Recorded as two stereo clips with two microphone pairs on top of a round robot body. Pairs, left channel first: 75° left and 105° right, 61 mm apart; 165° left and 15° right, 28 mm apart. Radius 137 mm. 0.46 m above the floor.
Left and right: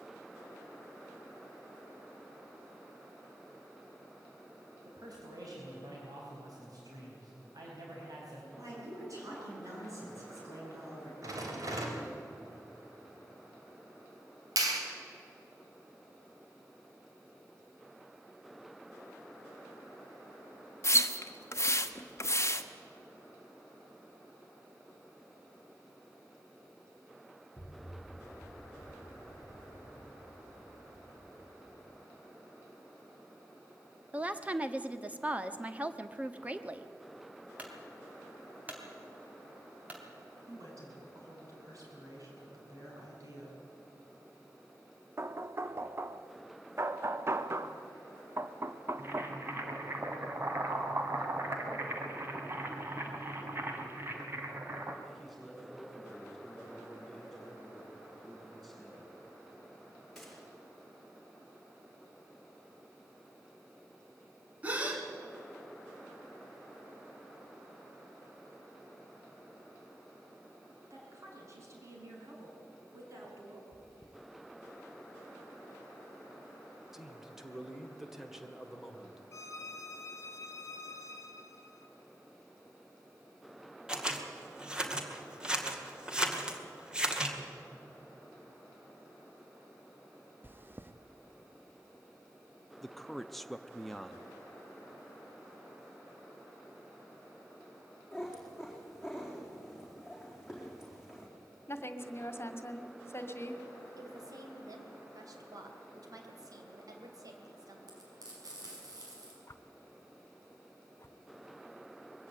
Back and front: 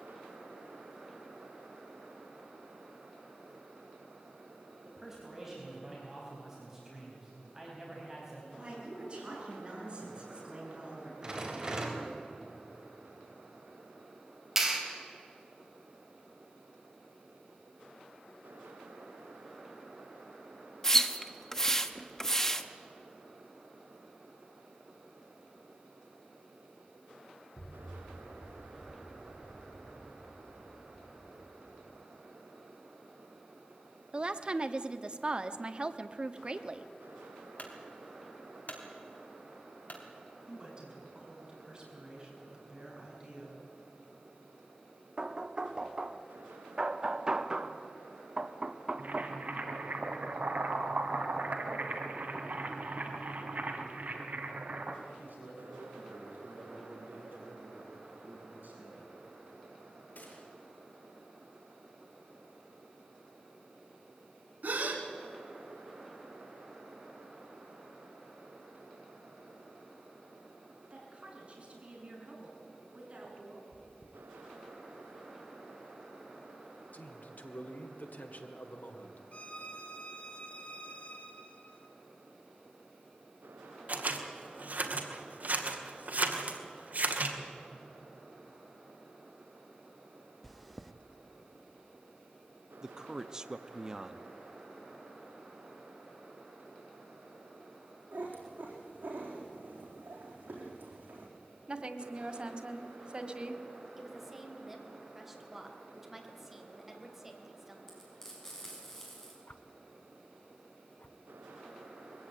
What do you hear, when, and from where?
4.8 s a man speaking: 95° right, 4.5 m
8.5 s a woman speaking: 75° right, 9 m
11.2 s a rattle: 80° right, 3.5 m
14.6 s a clap: 95° right, 3.5 m
20.8 s a splash: 95° left, 1.3 m
27.6 s an explosion: 130° left, 0.6 m
34.1 s a woman speaking: 50° right, 1.2 m
37.6 s a clunk: 170° right, 3 m
40.5 s a woman speaking: 80° right, 6.5 m
45.2 s knocking: 75° right, 1.0 m
49.0 s boiling: 50° right, 2.0 m
55.0 s a man speaking: 20° right, 8.5 m
60.1 s a gunshot: 160° left, 5.5 m
64.6 s a gasp: 40° right, 1.8 m
70.9 s a woman speaking: 65° right, 5.5 m
73.7 s chewing: 10° right, 5 m
76.9 s a man speaking: 170° left, 2.0 m
79.3 s a violin: 120° left, 2.0 m
83.9 s scissors: 30° right, 2 m
90.4 s chewing: 115° right, 1.0 m
92.8 s a man speaking: 10° right, 0.8 m
98.1 s a cat meowing: 25° right, 4 m
101.7 s a woman speaking: 30° left, 1.9 m
104.0 s a woman speaking: 95° right, 3 m
107.9 s frying: 120° right, 6 m
109.5 s a whoosh: 125° left, 0.7 m